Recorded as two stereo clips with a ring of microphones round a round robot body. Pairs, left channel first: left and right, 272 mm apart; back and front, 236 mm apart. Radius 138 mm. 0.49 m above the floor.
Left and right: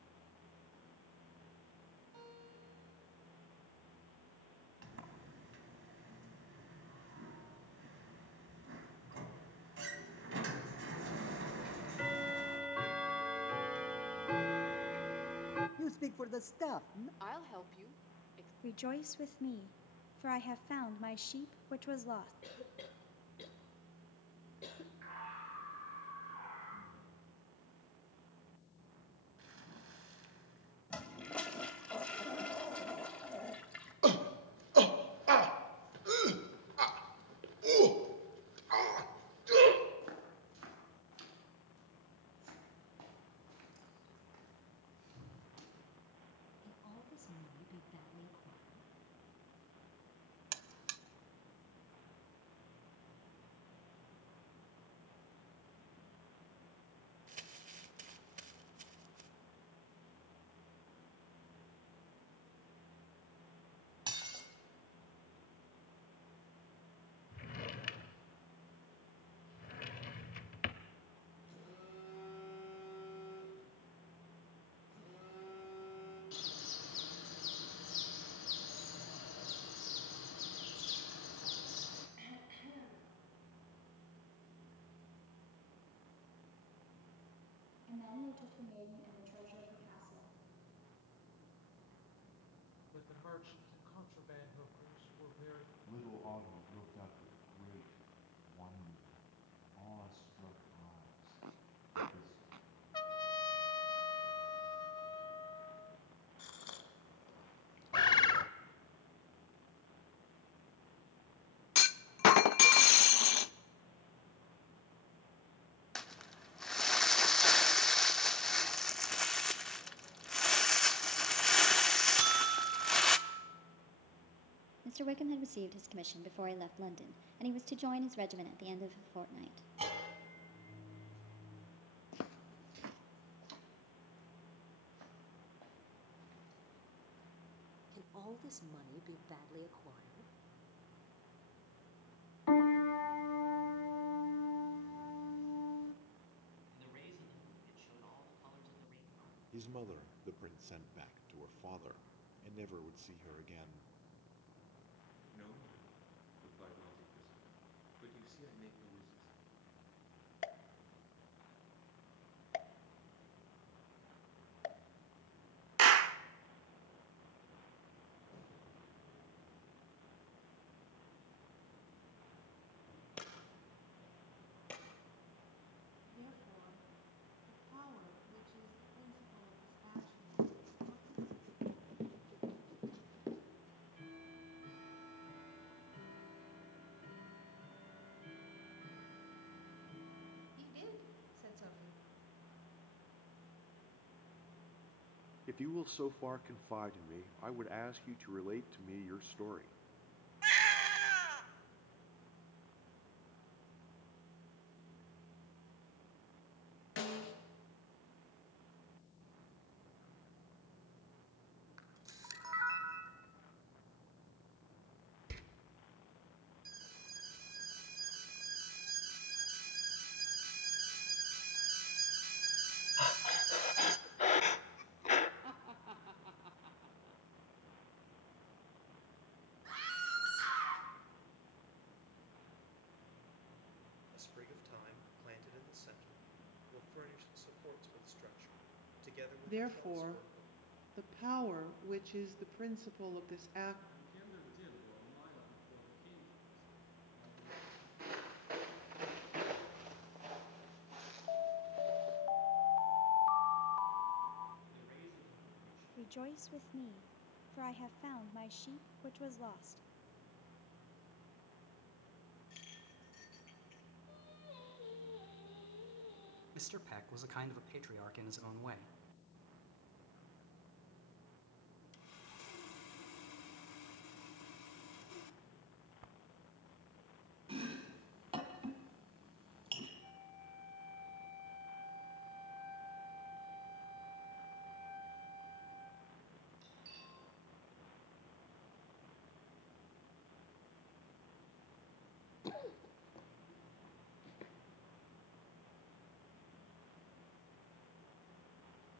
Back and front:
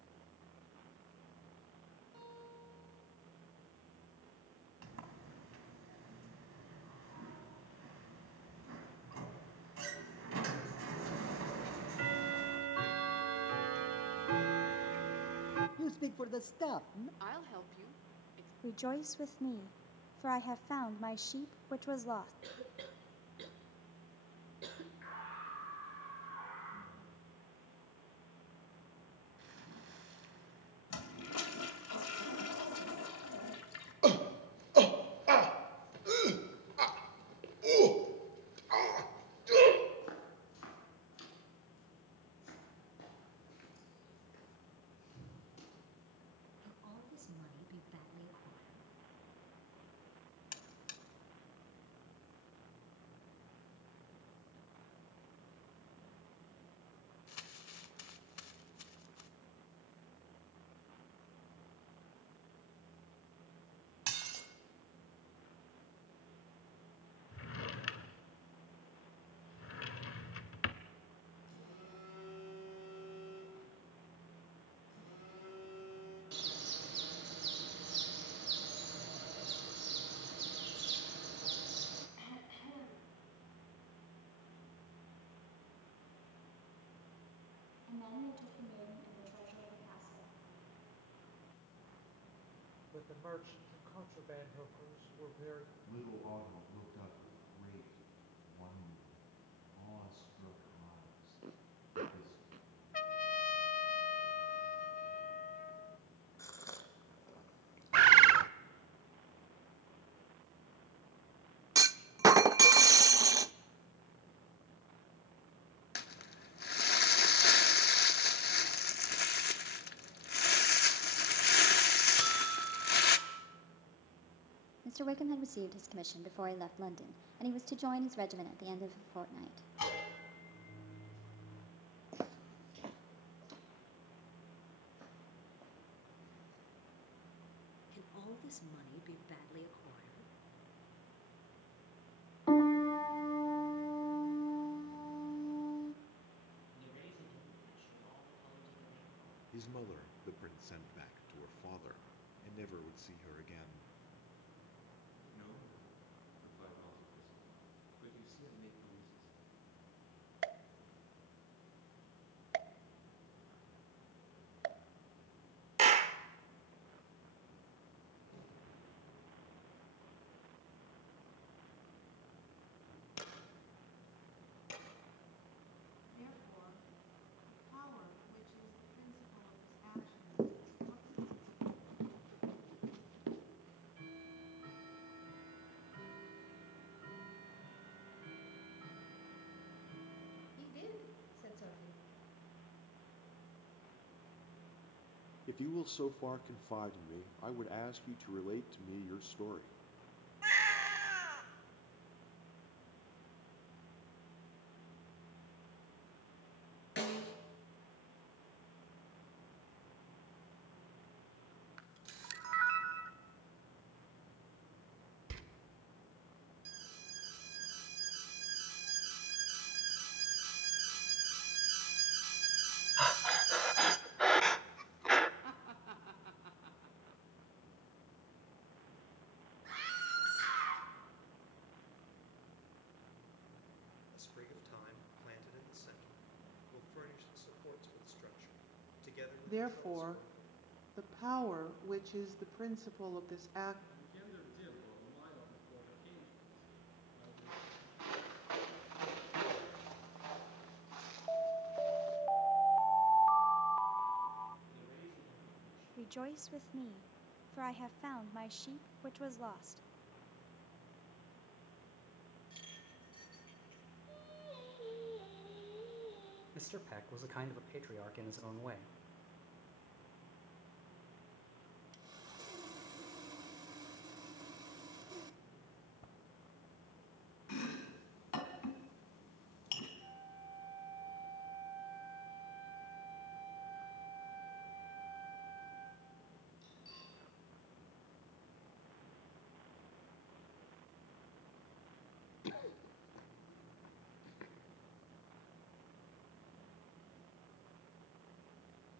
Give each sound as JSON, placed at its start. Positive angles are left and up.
{"t": 2.1, "sound": "a guitar", "azimuth_deg": -75, "distance_m": 6.0}
{"t": 4.8, "sound": "a sliding door", "azimuth_deg": -45, "distance_m": 3.0}
{"t": 11.6, "sound": "ticking", "azimuth_deg": -5, "distance_m": 1.4}
{"t": 15.8, "sound": "a man speaking", "azimuth_deg": 150, "distance_m": 0.7}
{"t": 17.2, "sound": "a woman speaking", "azimuth_deg": 0, "distance_m": 1.2}
{"t": 18.6, "sound": "a woman speaking", "azimuth_deg": 115, "distance_m": 0.8}
{"t": 22.4, "sound": "a cough", "azimuth_deg": 30, "distance_m": 2.0}
{"t": 25.0, "sound": "a scream", "azimuth_deg": -125, "distance_m": 9.5}
{"t": 29.4, "sound": "a splash", "azimuth_deg": -50, "distance_m": 3.0}
{"t": 30.9, "sound": "a toilet flushing", "azimuth_deg": 175, "distance_m": 2.0}
{"t": 34.0, "sound": "a shout", "azimuth_deg": -50, "distance_m": 1.9}
{"t": 40.0, "sound": "footsteps", "azimuth_deg": -140, "distance_m": 7.0}
{"t": 46.6, "sound": "a woman speaking", "azimuth_deg": 20, "distance_m": 3.5}
{"t": 50.5, "sound": "a buzzer", "azimuth_deg": -120, "distance_m": 0.5}
{"t": 57.3, "sound": "crumpling", "azimuth_deg": -155, "distance_m": 1.2}
{"t": 64.1, "sound": "dishes clattering", "azimuth_deg": -15, "distance_m": 2.0}
{"t": 67.3, "sound": "a drawer", "azimuth_deg": 150, "distance_m": 1.1}
{"t": 71.5, "sound": "a phone buzzing", "azimuth_deg": -175, "distance_m": 9.5}
{"t": 76.3, "sound": "a bird", "azimuth_deg": 45, "distance_m": 3.5}
{"t": 82.2, "sound": "throat clearing", "azimuth_deg": -150, "distance_m": 4.5}
{"t": 87.9, "sound": "a woman speaking", "azimuth_deg": -30, "distance_m": 6.0}
{"t": 92.9, "sound": "a man speaking", "azimuth_deg": 80, "distance_m": 2.5}
{"t": 95.9, "sound": "a man speaking", "azimuth_deg": 165, "distance_m": 3.5}
{"t": 101.4, "sound": "a zipper", "azimuth_deg": -65, "distance_m": 0.8}
{"t": 102.9, "sound": "a trumpet", "azimuth_deg": 155, "distance_m": 0.5}
{"t": 106.4, "sound": "a gasp", "azimuth_deg": 100, "distance_m": 2.5}
{"t": 107.9, "sound": "a bird", "azimuth_deg": 15, "distance_m": 0.6}
{"t": 111.8, "sound": "a clunk", "azimuth_deg": 75, "distance_m": 0.6}
{"t": 116.0, "sound": "crumpling", "azimuth_deg": 180, "distance_m": 0.8}
{"t": 122.2, "sound": "a buzzer", "azimuth_deg": -90, "distance_m": 2.5}
{"t": 124.8, "sound": "a woman speaking", "azimuth_deg": -60, "distance_m": 1.0}
{"t": 129.8, "sound": "a bell", "azimuth_deg": -160, "distance_m": 4.0}
{"t": 132.1, "sound": "footsteps", "azimuth_deg": 80, "distance_m": 0.7}
{"t": 137.9, "sound": "a woman speaking", "azimuth_deg": -165, "distance_m": 1.3}
{"t": 142.5, "sound": "a piano", "azimuth_deg": 110, "distance_m": 1.3}
{"t": 146.7, "sound": "a man speaking", "azimuth_deg": -110, "distance_m": 4.5}
{"t": 149.5, "sound": "a man speaking", "azimuth_deg": -145, "distance_m": 0.9}
{"t": 155.3, "sound": "a man speaking", "azimuth_deg": 180, "distance_m": 9.0}
{"t": 160.4, "sound": "a pop", "azimuth_deg": 30, "distance_m": 0.6}
{"t": 165.8, "sound": "a clap", "azimuth_deg": -60, "distance_m": 0.8}
{"t": 168.2, "sound": "a crack", "azimuth_deg": 170, "distance_m": 8.0}
{"t": 173.2, "sound": "hammering", "azimuth_deg": 175, "distance_m": 5.5}
{"t": 176.1, "sound": "a woman speaking", "azimuth_deg": -165, "distance_m": 4.0}
{"t": 179.9, "sound": "running footsteps", "azimuth_deg": -100, "distance_m": 1.1}
{"t": 183.6, "sound": "ticking", "azimuth_deg": -25, "distance_m": 6.0}
{"t": 190.6, "sound": "a woman speaking", "azimuth_deg": -125, "distance_m": 2.5}
{"t": 195.5, "sound": "a man speaking", "azimuth_deg": -165, "distance_m": 0.9}
{"t": 200.4, "sound": "a baby crying", "azimuth_deg": -80, "distance_m": 1.3}
{"t": 207.0, "sound": "a snare drum", "azimuth_deg": 140, "distance_m": 8.0}
{"t": 211.8, "sound": "a camera shutter", "azimuth_deg": -15, "distance_m": 2.0}
{"t": 215.3, "sound": "a door slam", "azimuth_deg": -35, "distance_m": 1.4}
{"t": 216.7, "sound": "an alarm", "azimuth_deg": -35, "distance_m": 1.4}
{"t": 223.0, "sound": "breathing", "azimuth_deg": 95, "distance_m": 0.8}
{"t": 225.4, "sound": "laughter", "azimuth_deg": -25, "distance_m": 1.3}
{"t": 229.7, "sound": "a scream", "azimuth_deg": -55, "distance_m": 3.5}
{"t": 234.1, "sound": "a man speaking", "azimuth_deg": -140, "distance_m": 2.5}
{"t": 239.5, "sound": "a woman speaking", "azimuth_deg": -65, "distance_m": 1.2}
{"t": 243.9, "sound": "a man speaking", "azimuth_deg": 145, "distance_m": 6.0}
{"t": 246.5, "sound": "footsteps", "azimuth_deg": -35, "distance_m": 8.0}
{"t": 251.3, "sound": "an alarm", "azimuth_deg": 95, "distance_m": 0.7}
{"t": 254.7, "sound": "a man speaking", "azimuth_deg": -75, "distance_m": 7.0}
{"t": 256.0, "sound": "a woman speaking", "azimuth_deg": 85, "distance_m": 0.7}
{"t": 262.5, "sound": "a clink", "azimuth_deg": 110, "distance_m": 7.5}
{"t": 264.1, "sound": "singing", "azimuth_deg": 115, "distance_m": 7.0}
{"t": 266.5, "sound": "a man speaking", "azimuth_deg": -80, "distance_m": 1.4}
{"t": 271.9, "sound": "sawing", "azimuth_deg": 75, "distance_m": 1.4}
{"t": 276.0, "sound": "writing", "azimuth_deg": -110, "distance_m": 0.9}
{"t": 277.5, "sound": "chopping", "azimuth_deg": -160, "distance_m": 3.0}
{"t": 280.0, "sound": "a flute", "azimuth_deg": 160, "distance_m": 8.0}
{"t": 286.6, "sound": "cutlery clinking", "azimuth_deg": -105, "distance_m": 7.0}
{"t": 292.4, "sound": "running footsteps", "azimuth_deg": 165, "distance_m": 0.7}